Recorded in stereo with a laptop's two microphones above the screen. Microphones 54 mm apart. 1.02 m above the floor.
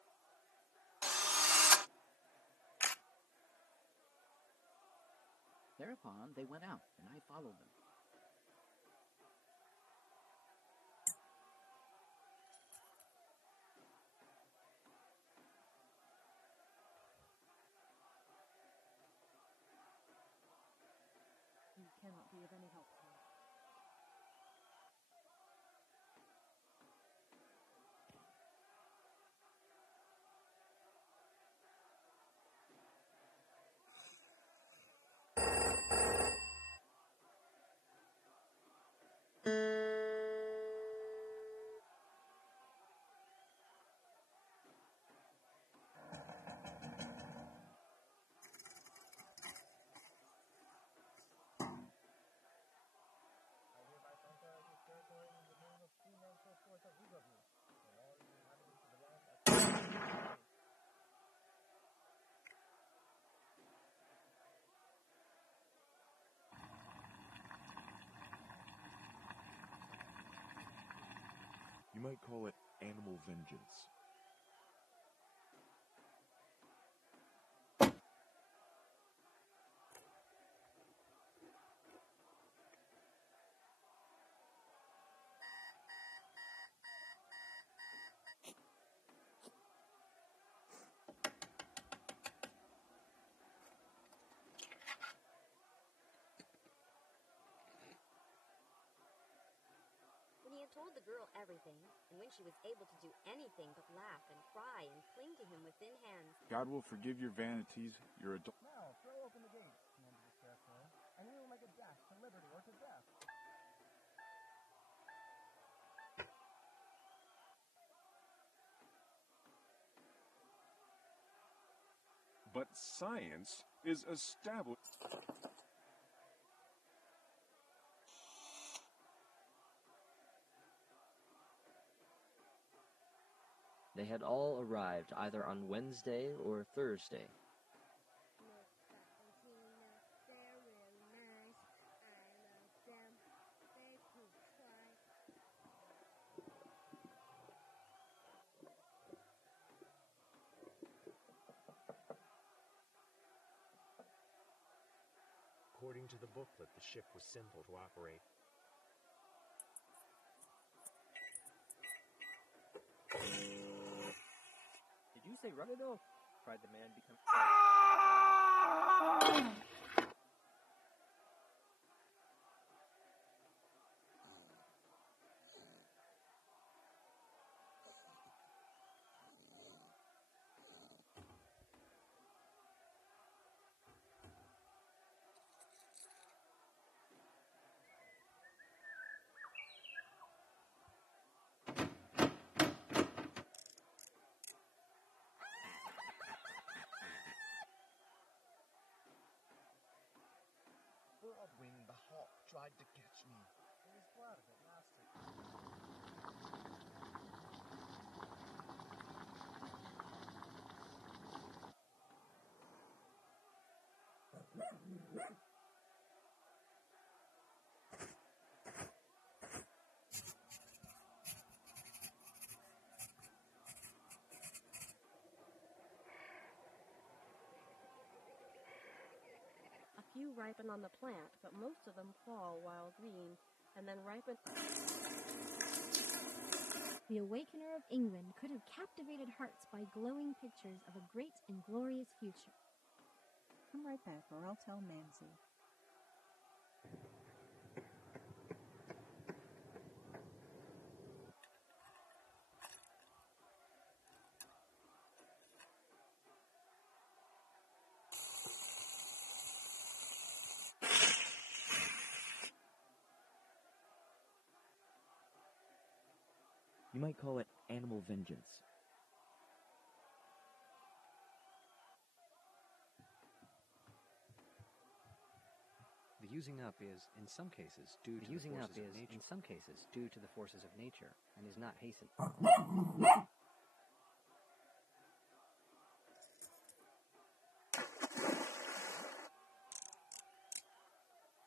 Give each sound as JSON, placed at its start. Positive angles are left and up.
{"t": 1.0, "sound": "a drill", "side_deg": -30}
{"t": 2.8, "sound": "a camera shutter", "side_deg": 35}
{"t": 5.8, "sound": "a man speaking", "side_deg": -30}
{"t": 11.1, "sound": "hammering", "side_deg": 55}
{"t": 12.5, "sound": "a dropped coin", "side_deg": -30}
{"t": 17.0, "sound": "whispering", "side_deg": -20}
{"t": 21.8, "sound": "a woman speaking", "side_deg": -50}
{"t": 28.1, "sound": "an explosion", "side_deg": -35}
{"t": 33.9, "sound": "laughter", "side_deg": 75}
{"t": 35.4, "sound": "a phone ringing", "side_deg": -75}
{"t": 39.5, "sound": "a guitar", "side_deg": 15}
{"t": 46.0, "sound": "knocking", "side_deg": -60}
{"t": 48.4, "sound": "a thud", "side_deg": 70}
{"t": 53.7, "sound": "a man speaking", "side_deg": 35}
{"t": 59.5, "sound": "a gunshot", "side_deg": 50}
{"t": 62.5, "sound": "a finger snap", "side_deg": 55}
{"t": 66.5, "sound": "boiling", "side_deg": -40}
{"t": 71.9, "sound": "a man speaking", "side_deg": -30}
{"t": 77.8, "sound": "a door slam", "side_deg": -5}
{"t": 79.9, "sound": "chewing", "side_deg": -40}
{"t": 85.4, "sound": "an alarm clock", "side_deg": -85}
{"t": 88.4, "sound": "footsteps", "side_deg": 10}
{"t": 91.1, "sound": "a crack", "side_deg": 25}
{"t": 96.1, "sound": "crushing", "side_deg": 25}
{"t": 100.4, "sound": "a woman speaking", "side_deg": -10}
{"t": 106.5, "sound": "a man speaking", "side_deg": 35}
{"t": 108.6, "sound": "a man speaking", "side_deg": 85}
{"t": 113.2, "sound": "a chime", "side_deg": 10}
{"t": 116.2, "sound": "a cupboard door", "side_deg": -70}
{"t": 122.5, "sound": "a man speaking", "side_deg": 10}
{"t": 124.8, "sound": "breaking glass", "side_deg": -45}
{"t": 128.1, "sound": "a drill", "side_deg": -5}
{"t": 133.9, "sound": "a man speaking", "side_deg": -20}
{"t": 138.4, "sound": "singing", "side_deg": 60}
{"t": 145.3, "sound": "boiling", "side_deg": 35}
{"t": 151.3, "sound": "knocking", "side_deg": 60}
{"t": 155.7, "sound": "a man speaking", "side_deg": 20}
{"t": 159.6, "sound": "keys jangling", "side_deg": -45}
{"t": 161.2, "sound": "a microwave", "side_deg": 55}
{"t": 163.1, "sound": "laughter", "side_deg": 60}
{"t": 165.2, "sound": "a man speaking", "side_deg": 50}
{"t": 167.3, "sound": "a scream", "side_deg": 0}
{"t": 169.2, "sound": "dishes clattering", "side_deg": 25}
{"t": 174.2, "sound": "a squeak", "side_deg": 85}
{"t": 181.2, "sound": "a cupboard door", "side_deg": -50}
{"t": 185.4, "sound": "a dropped coin", "side_deg": -10}
{"t": 187.8, "sound": "a bird", "side_deg": 35}
{"t": 191.7, "sound": "a rattle", "side_deg": -25}
{"t": 193.5, "sound": "cutlery clinking", "side_deg": -55}
{"t": 195.4, "sound": "laughter", "side_deg": -45}
{"t": 201.2, "sound": "a man speaking", "side_deg": 25}
{"t": 203.8, "sound": "a man speaking", "side_deg": -85}
{"t": 205.2, "sound": "boiling", "side_deg": -10}
{"t": 211.8, "sound": "a whoosh", "side_deg": 65}
{"t": 214.3, "sound": "a dog barking", "side_deg": -55}
{"t": 217.9, "sound": "footsteps", "side_deg": 20}
{"t": 220.1, "sound": "writing", "side_deg": -45}
{"t": 225.1, "sound": "a bird", "side_deg": 20}
{"t": 230.0, "sound": "a woman speaking", "side_deg": -30}
{"t": 234.5, "sound": "dripping", "side_deg": -50}
{"t": 237.1, "sound": "a woman speaking", "side_deg": 5}
{"t": 243.7, "sound": "a woman speaking", "side_deg": -70}
{"t": 246.8, "sound": "running footsteps", "side_deg": -25}
{"t": 251.4, "sound": "crushing", "side_deg": 45}
{"t": 258.1, "sound": "frying", "side_deg": 60}
{"t": 260.8, "sound": "laughter", "side_deg": -55}
{"t": 266.9, "sound": "a man speaking", "side_deg": 30}
{"t": 273.0, "sound": "a cupboard door", "side_deg": 80}
{"t": 276.2, "sound": "a man speaking", "side_deg": 5}
{"t": 278.2, "sound": "a man speaking", "side_deg": -30}
{"t": 282.2, "sound": "a dog barking", "side_deg": -40}
{"t": 286.1, "sound": "a dropped coin", "side_deg": 80}
{"t": 287.7, "sound": "a splash", "side_deg": 65}
{"t": 289.7, "sound": "cutlery clinking", "side_deg": -55}